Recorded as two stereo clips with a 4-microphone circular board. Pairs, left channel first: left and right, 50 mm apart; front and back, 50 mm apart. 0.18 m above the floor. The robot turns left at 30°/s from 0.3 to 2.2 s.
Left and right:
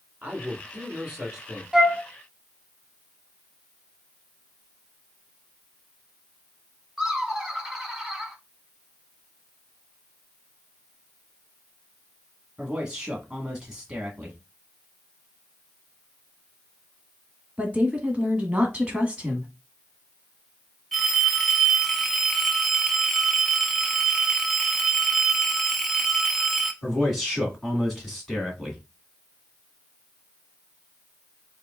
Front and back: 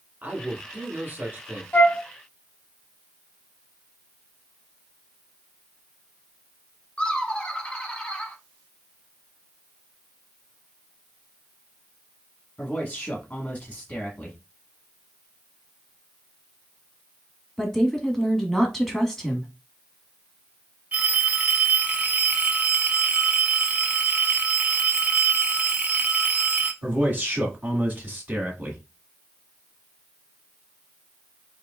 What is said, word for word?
I will do no such thing. Her voice shook almost hysterically. But David had learned not to trust him. Her voice shook almost hysterically.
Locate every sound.
0.2 s a man speaking: 140° right, 2 m; by 1.6 s straight behind, 2 m
1.7 s a flute: 15° right, 0.8 m; by 2.0 s 25° right, 0.8 m
7.0 s laughter: 30° right, 1.0 m
12.6 s a man speaking: 30° right, 1.3 m
17.6 s a woman speaking: 80° right, 1.2 m
20.9 s a phone ringing: straight behind, 0.6 m
26.8 s a man speaking: 175° left, 1.7 m